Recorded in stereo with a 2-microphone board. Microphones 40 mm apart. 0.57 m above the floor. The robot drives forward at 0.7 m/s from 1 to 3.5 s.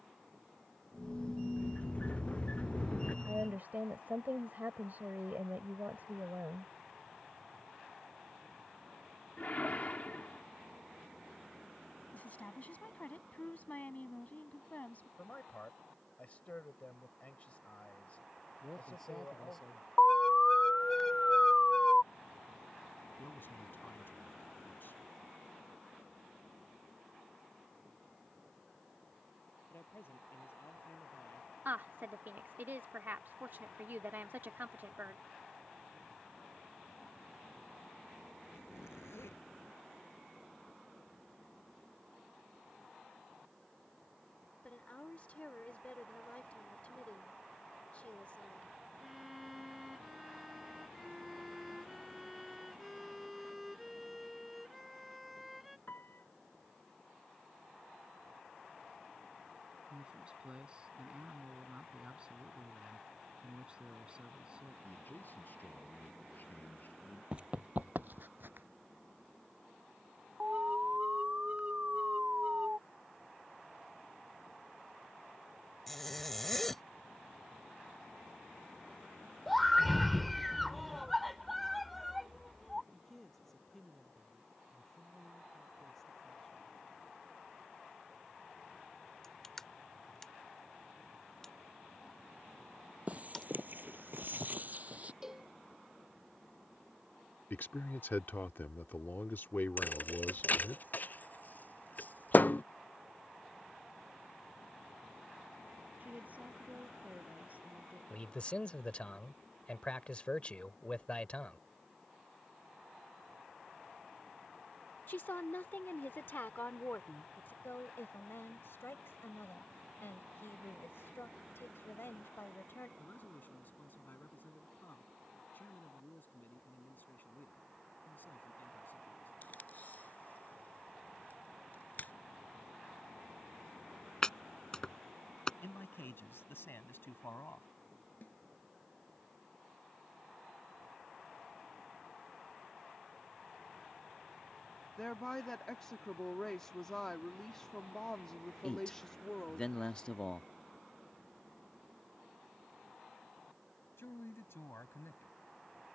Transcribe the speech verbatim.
I understand that something has happened, Cherie, and that you want to be alone. This establishes my credit, proves my amiability, and confirms. For my part, I stared at them with anxious eyes. North and south of us are... Ah, said the phoenix, it is, perhaps, fortunate for you that I am such a competent bird. But an hour's terror is better than a lifetime of timidity. Sheila sighed. In the first place, an animal will not be absolutely one, in which there were several souls. The adjacent straw may be changed and... He gives his opinion of them in the following characteristic fashion. Experience had taught them that the longest way round was... She had sought the door of paradise and lived it... Leave the sins of the tongue, and practice virtue with thy tongue. She saw nothing in his attack on Warden, but to go if a man strikes another, and he who is struck takes revenge by return. The resolution was sponsored by Representative Poe, chairman of the Rules Committee and administration leader, himself an anti-suffragist. In my cages, the sand is too far off. There by that execrable race was I, released from bonds of the fallacious Eight. World. Then last of all. Surely the two are connected.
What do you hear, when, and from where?
1.6 s a sliding door: 40° left (ahead or behind); by 3.1 s 35° left (ahead or behind)
3.2 s a woman speaking: 45° right (ahead or behind)
9.4 s a whoosh: 40° left (ahead or behind)
12.1 s a woman speaking: 40° left (ahead or behind)
15.2 s a man speaking: 35° left (ahead or behind)
18.6 s a man speaking: 10° left (ahead or behind)
20.0 s an alarm: 15° left (ahead or behind)
23.2 s a man speaking: 55° left (ahead or behind)
29.7 s a man speaking: 60° left (ahead or behind)
31.6 s a woman speaking: 50° right (ahead or behind)
38.5 s a zipper: 85° left
44.6 s a woman speaking: 35° left (ahead or behind)
49.0 s a violin: centre (ahead or behind)
55.9 s a piano: 55° left (ahead or behind)
59.9 s a man speaking: 20° right (ahead or behind)
64.8 s a man speaking: 50° left (ahead or behind)
67.3 s running footsteps: 25° right (ahead or behind); by 68.7 s 55° right (ahead or behind)
70.4 s an alarm: 30° right (ahead or behind)
75.9 s a zipper: 5° left (ahead or behind)
79.5 s a scream: 5° right (ahead or behind)
82.9 s a woman speaking: 10° left (ahead or behind)
89.2 s crushing: 10° left (ahead or behind)
93.1 s footsteps: 35° right (ahead or behind); by 95.1 s 30° right (ahead or behind)
95.2 s a cowbell: 10° right (ahead or behind)
97.5 s a man speaking: 50° left (ahead or behind)
99.8 s a thud: 50° left (ahead or behind)
106.0 s a woman speaking: 40° right (ahead or behind)
108.1 s a man speaking: 25° left (ahead or behind)
115.1 s a woman speaking: 55° left (ahead or behind)
117.6 s a woman speaking: 70° left (ahead or behind)
123.0 s a man speaking: 45° left (ahead or behind)
129.4 s tape being pulled: 45° left (ahead or behind)
134.2 s chopping: 15° left (ahead or behind)
135.6 s a man speaking: 60° left (ahead or behind)
138.2 s a snare drum: 50° left (ahead or behind)
145.0 s a woman speaking: 10° left (ahead or behind)
148.6 s a man speaking: 20° left (ahead or behind)
154.0 s a man speaking: 80° left